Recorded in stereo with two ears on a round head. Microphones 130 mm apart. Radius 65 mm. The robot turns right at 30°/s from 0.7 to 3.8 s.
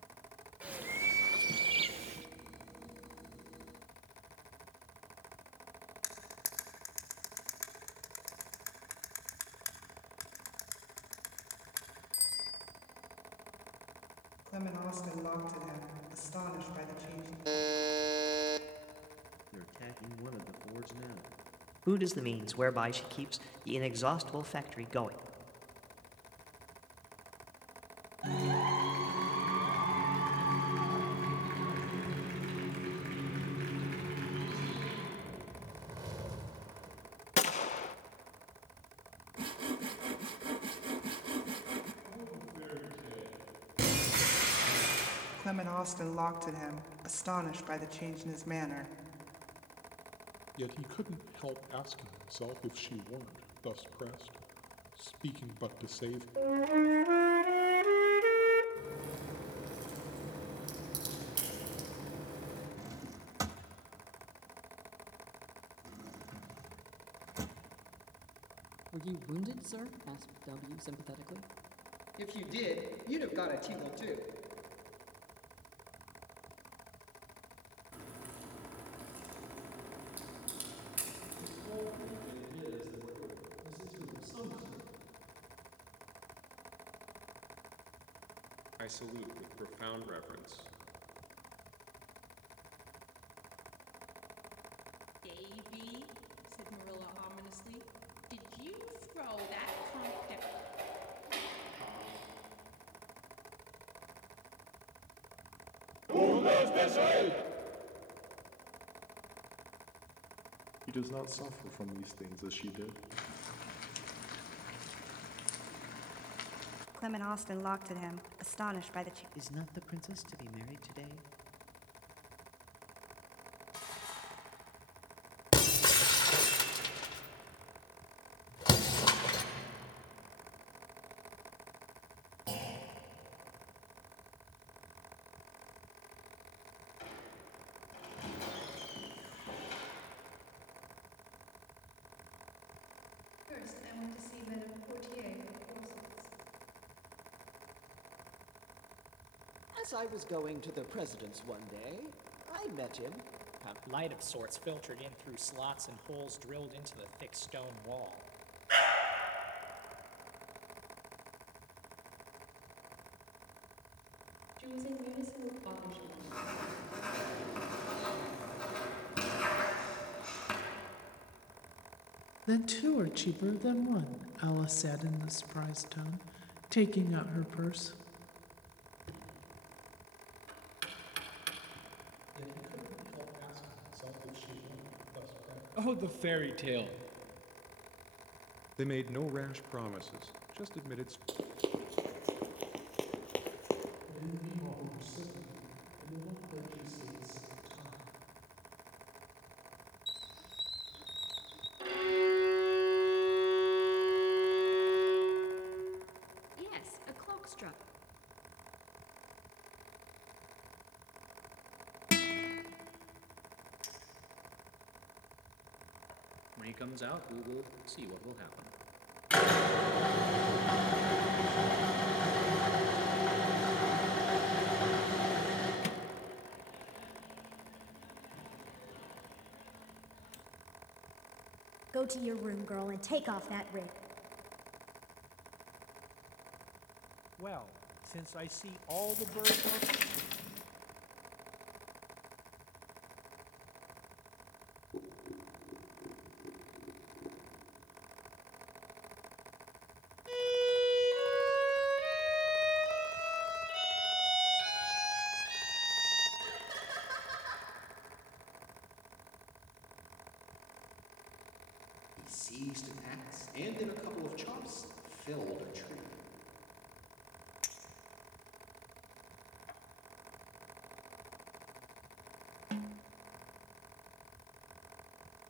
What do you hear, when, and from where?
0.6 s a bird: 170° right, 0.6 m; by 2.3 s 125° right, 0.6 m
6.0 s cutlery clinking: 20° left (ahead or behind), 1.5 m
12.1 s a bicycle bell: 20° left (ahead or behind), 2.5 m
14.4 s a woman speaking: 50° left (ahead or behind), 5 m
17.4 s a buzzer: 30° right (ahead or behind), 0.7 m
19.5 s a man speaking: 75° left (ahead or behind), 1.1 m
21.9 s a man speaking: centre (ahead or behind), 0.9 m
28.2 s a clap: 70° right (ahead or behind), 9 m
35.2 s a whoosh: 25° right (ahead or behind), 1.3 m
37.4 s a gunshot: 50° left (ahead or behind), 0.6 m
39.4 s sawing: 35° right (ahead or behind), 0.9 m
42.0 s a man speaking: 25° right (ahead or behind), 8.5 m
43.8 s breaking glass: 75° right (ahead or behind), 7.5 m
45.4 s a woman speaking: centre (ahead or behind), 1.6 m
50.6 s a man speaking: 35° left (ahead or behind), 0.9 m
56.4 s a flute: 60° right (ahead or behind), 0.5 m
58.8 s a crack: 30° right (ahead or behind), 6 m
62.8 s a drawer: 20° right (ahead or behind), 0.7 m
68.9 s a man speaking: 30° right (ahead or behind), 1.0 m
72.2 s a woman speaking: 85° left, 2.5 m
77.9 s a crack: 15° right (ahead or behind), 3.5 m
81.3 s a man speaking: 35° right (ahead or behind), 9 m
83.6 s a man speaking: 40° right (ahead or behind), 4.5 m
88.8 s a man speaking: 85° right, 1.5 m
95.2 s a woman speaking: 65° left (ahead or behind), 2.0 m
99.4 s a whoosh: 75° right (ahead or behind), 7.5 m
106.1 s a shout: 50° right (ahead or behind), 0.8 m
110.9 s a man speaking: 15° left (ahead or behind), 1.4 m
113.1 s frying: 65° left (ahead or behind), 0.8 m
117.0 s a woman speaking: 5° right (ahead or behind), 0.7 m
119.3 s a man speaking: 55° left (ahead or behind), 1.0 m
123.7 s dishes clattering: 30° left (ahead or behind), 4.5 m
125.5 s breaking glass: 30° left (ahead or behind), 1.3 m
132.5 s a clunk: 30° right (ahead or behind), 7.5 m
137.0 s a squeak: 50° left (ahead or behind), 6.5 m
143.5 s a woman speaking: 75° left (ahead or behind), 5.5 m
149.7 s a man speaking: 35° right (ahead or behind), 1.0 m
153.9 s a man speaking: 50° right (ahead or behind), 0.8 m
158.7 s a dog barking: 65° right (ahead or behind), 7.5 m
164.6 s a woman speaking: 55° right (ahead or behind), 5 m
166.2 s writing: 5° left (ahead or behind), 6.5 m
172.5 s a woman speaking: 85° left, 1.0 m
179.1 s knocking: 85° right, 3 m
182.3 s a man speaking: 55° right (ahead or behind), 6.5 m
185.8 s a man speaking: 55° right (ahead or behind), 1.0 m
188.8 s a man speaking: 5° right (ahead or behind), 0.6 m
191.3 s running footsteps: 40° right (ahead or behind), 1.7 m; by 193.9 s 25° left (ahead or behind), 1.4 m
194.1 s a woman speaking: 45° right (ahead or behind), 4.5 m
200.1 s a squeak: centre (ahead or behind), 1.2 m
201.8 s a violin: 35° right (ahead or behind), 7 m
206.6 s a woman speaking: 75° left (ahead or behind), 0.9 m
212.1 s a guitar: 60° left (ahead or behind), 0.7 m
213.8 s a clink: 35° left (ahead or behind), 2.5 m
216.6 s a man speaking: 75° right (ahead or behind), 1.2 m
219.3 s a drill: 10° left (ahead or behind), 9 m
225.8 s a microwave: 50° left (ahead or behind), 0.9 m
231.9 s a woman speaking: 20° right (ahead or behind), 0.8 m
237.4 s a man speaking: 15° left (ahead or behind), 0.6 m
238.9 s an explosion: 55° left (ahead or behind), 0.8 m
244.9 s tapping: 50° left (ahead or behind), 2 m
250.3 s a violin: 5° right (ahead or behind), 3.5 m
256.4 s laughter: 30° right (ahead or behind), 2.5 m
262.2 s a man speaking: 55° left (ahead or behind), 3 m
267.6 s a clink: 65° left (ahead or behind), 1.4 m
272.7 s a snare drum: 50° right (ahead or behind), 0.6 m